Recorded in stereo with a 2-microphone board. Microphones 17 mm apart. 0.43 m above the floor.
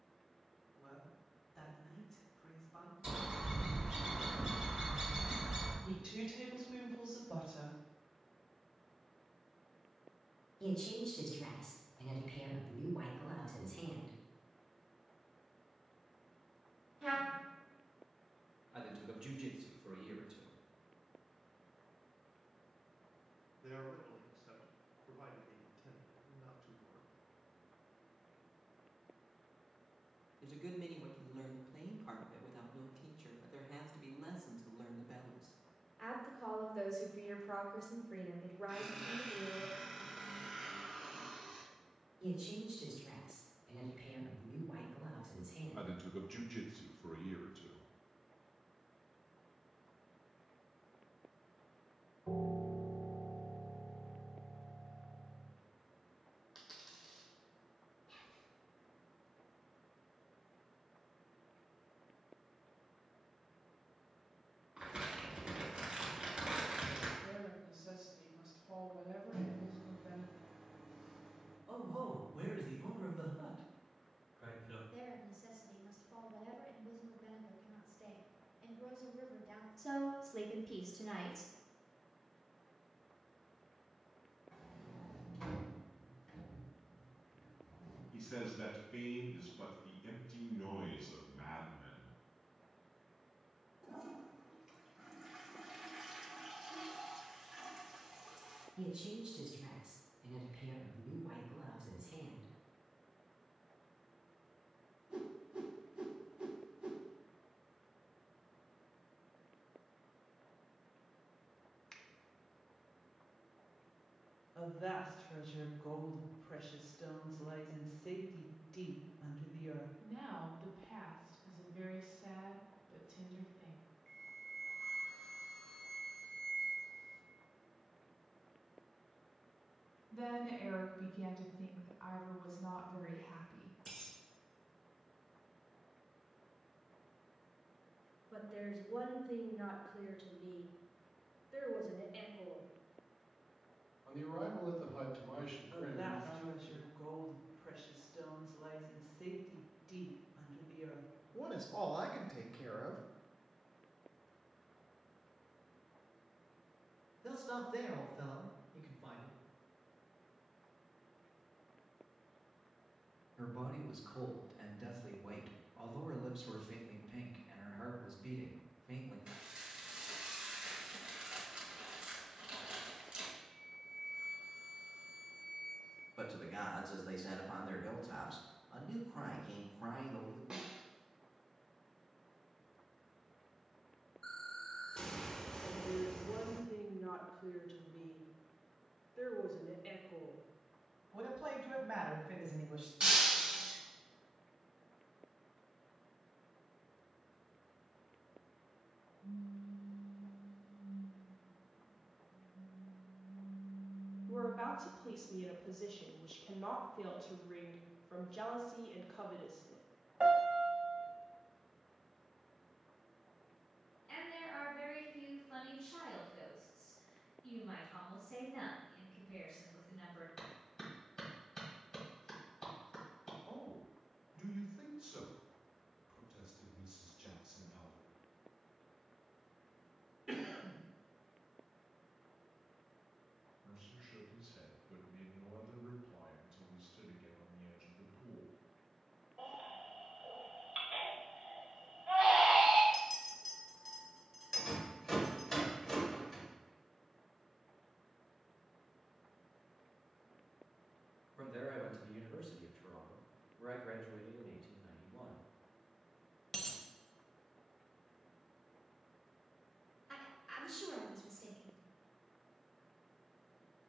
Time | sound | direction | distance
0.8 | a man speaking | 25° left (ahead or behind) | 1.2 m
3.0 | a bird | 65° right (ahead or behind) | 1.6 m
5.8 | a woman speaking | 50° right (ahead or behind) | 1.9 m
10.6 | a woman speaking | 30° left (ahead or behind) | 1.1 m
17.0 | a trumpet | 20° right (ahead or behind) | 2 m
18.7 | a man speaking | 40° right (ahead or behind) | 1.0 m
23.6 | a man speaking | 20° right (ahead or behind) | 0.7 m
30.4 | a man speaking | 20° right (ahead or behind) | 0.8 m
36.0 | a woman speaking | 5° left (ahead or behind) | 1.1 m
38.7 | a squeak | 25° right (ahead or behind) | 1.5 m
42.2 | a woman speaking | 45° right (ahead or behind) | 1.9 m
45.7 | a man speaking | 5° left (ahead or behind) | 0.8 m
52.3 | a piano | 15° left (ahead or behind) | 0.9 m
56.5 | a dropped coin | 5° left (ahead or behind) | 1.4 m
58.1 | whispering | 25° left (ahead or behind) | 0.8 m
64.8 | crumpling | 55° right (ahead or behind) | 1.3 m
67.2 | a woman speaking | 10° right (ahead or behind) | 1.6 m
69.3 | a microwave | 30° right (ahead or behind) | 1.0 m
71.7 | a man speaking | 35° right (ahead or behind) | 2 m
74.9 | a woman speaking | 20° right (ahead or behind) | 2 m
79.8 | a woman speaking | 15° left (ahead or behind) | 0.8 m
84.5 | a sliding door | 25° left (ahead or behind) | 1.6 m
88.1 | a man speaking | 40° left (ahead or behind) | 1.8 m
93.8 | a toilet flushing | 20° right (ahead or behind) | 0.9 m
98.8 | a woman speaking | 55° right (ahead or behind) | 2 m
105.1 | a whoosh | 80° right | 0.6 m
111.9 | a finger snap | 25° left (ahead or behind) | 0.5 m
114.5 | a woman speaking | 20° left (ahead or behind) | 0.9 m
120.0 | a woman speaking | 50° right (ahead or behind) | 1.6 m
124.1 | a flute | 15° left (ahead or behind) | 0.5 m
130.1 | a woman speaking | 20° left (ahead or behind) | 1.2 m
133.9 | a dropped coin | 40° left (ahead or behind) | 1.8 m
138.3 | a woman speaking | 10° right (ahead or behind) | 1.0 m
144.1 | a man speaking | 20° left (ahead or behind) | 1.8 m
145.7 | a woman speaking | 10° right (ahead or behind) | 1.1 m
151.3 | a man speaking | 15° left (ahead or behind) | 0.9 m
157.2 | a man speaking | 25° right (ahead or behind) | 1.6 m
163.4 | a man speaking | 30° right (ahead or behind) | 1.1 m
169.3 | dishes clattering | 70° right (ahead or behind) | 1.2 m
173.4 | a flute | 60° right (ahead or behind) | 1.1 m
176.2 | a man speaking | 5° right (ahead or behind) | 1.0 m
180.5 | a snare drum | 55° right (ahead or behind) | 0.8 m
184.2 | an explosion | 50° left (ahead or behind) | 0.6 m
185.6 | a woman speaking | 25° left (ahead or behind) | 0.8 m
191.1 | a man speaking | 65° right (ahead or behind) | 1.9 m
193.0 | breaking glass | 70° right (ahead or behind) | 1.2 m
199.2 | a pop | 35° left (ahead or behind) | 0.8 m
204.3 | a woman speaking | 15° left (ahead or behind) | 0.7 m
210.2 | a piano | 60° right (ahead or behind) | 0.7 m
214.1 | a woman speaking | 40° left (ahead or behind) | 1.4 m
220.4 | a clap | 30° left (ahead or behind) | 1.6 m
223.5 | a man speaking | 45° right (ahead or behind) | 1.8 m
230.3 | a cough | 20° right (ahead or behind) | 1.2 m
233.6 | a man speaking | 35° right (ahead or behind) | 1.4 m
239.4 | a baby crying | 50° right (ahead or behind) | 1.3 m
242.9 | a clink | centre (ahead or behind) | 1.6 m
244.6 | a rattle | 15° left (ahead or behind) | 1.6 m
251.4 | a man speaking | 20° left (ahead or behind) | 2 m
256.5 | a dropped coin | 20° left (ahead or behind) | 0.6 m
260.1 | a woman speaking | 15° left (ahead or behind) | 1.2 m